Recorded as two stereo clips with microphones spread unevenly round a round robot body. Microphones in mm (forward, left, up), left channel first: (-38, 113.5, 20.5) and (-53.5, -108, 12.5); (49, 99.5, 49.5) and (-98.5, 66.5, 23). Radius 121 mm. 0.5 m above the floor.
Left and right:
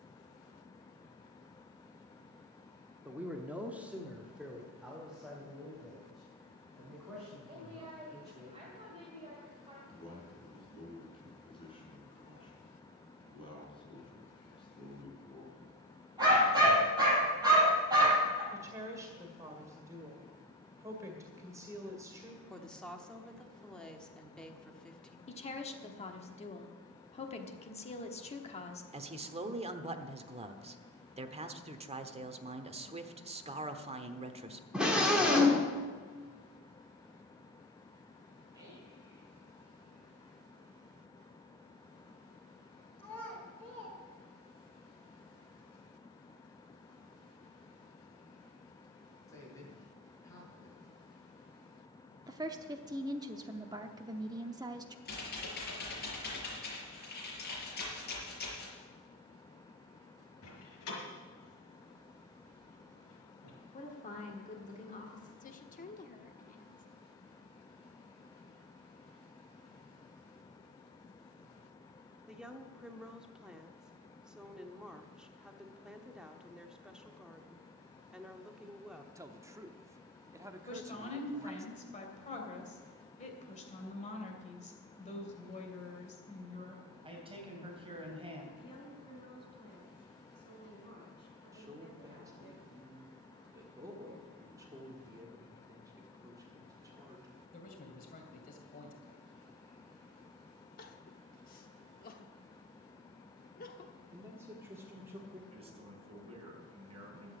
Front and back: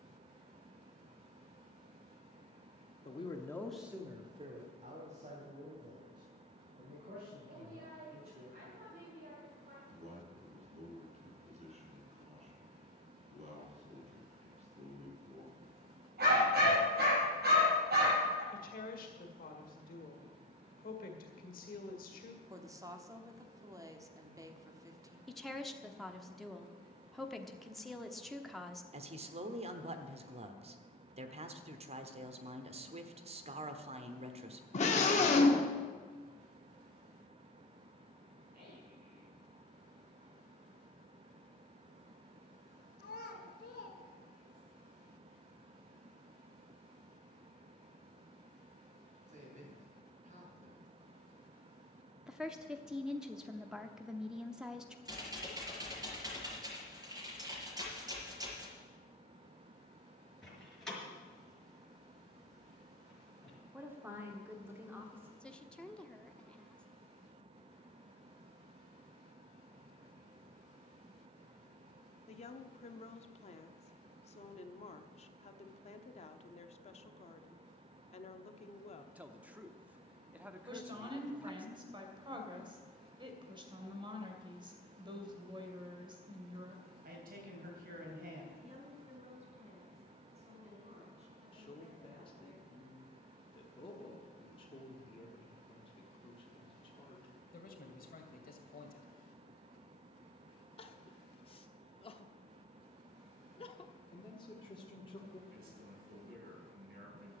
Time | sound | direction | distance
3.0 | a man speaking | 15° right | 1.4 m
7.5 | a woman speaking | 155° right | 3 m
9.9 | a man speaking | 150° left | 5.5 m
16.2 | a dog barking | 165° right | 7.5 m
18.5 | a woman speaking | 20° right | 2 m
22.5 | a woman speaking | 175° left | 1.3 m
25.3 | a woman speaking | 115° left | 1.3 m
28.9 | a man speaking | 145° right | 1.1 m
34.7 | a scream | 10° right | 1.4 m
38.5 | a man speaking | 170° right | 6.5 m
43.0 | a child speaking | 5° left | 2 m
49.3 | a man speaking | 160° left | 6 m
52.3 | a woman speaking | 120° right | 0.7 m
55.0 | typing on a keyboard | 130° left | 5.5 m
60.4 | a door slam | 100° left | 5 m
63.7 | a woman speaking | 130° left | 1.7 m
65.4 | a woman speaking | 105° left | 1.1 m
72.3 | a woman speaking | 10° right | 0.9 m
79.2 | a man speaking | 140° right | 0.8 m
80.7 | a woman speaking | 140° left | 3 m
87.0 | a man speaking | 155° right | 3 m
88.5 | a woman speaking | 155° left | 5.5 m
91.5 | a man speaking | 30° right | 1.6 m
97.5 | a man speaking | 30° left | 2.5 m
100.8 | crying | 55° left | 1.1 m
104.1 | a man speaking | 30° right | 1.5 m
105.5 | a man speaking | 155° right | 4 m